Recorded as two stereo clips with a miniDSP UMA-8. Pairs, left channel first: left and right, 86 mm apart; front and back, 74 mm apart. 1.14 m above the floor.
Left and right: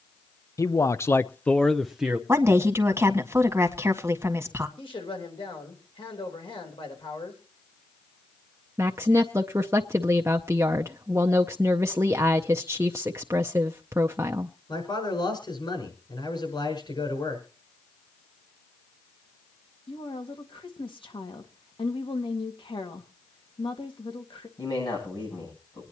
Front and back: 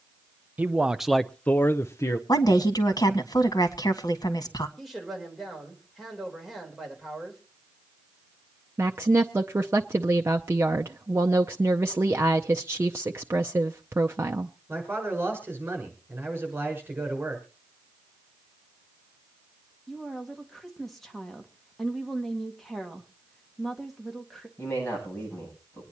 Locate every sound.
0.6 s a man speaking: 120° left, 0.6 m; by 2.2 s 15° right, 0.7 m
2.3 s a woman speaking: 30° right, 1.7 m
4.8 s a man speaking: 90° left, 3.5 m
8.8 s a woman speaking: 130° right, 0.6 m
14.7 s a man speaking: 115° left, 5.5 m
19.9 s a woman speaking: 85° left, 1.7 m
24.6 s a man speaking: 65° left, 10 m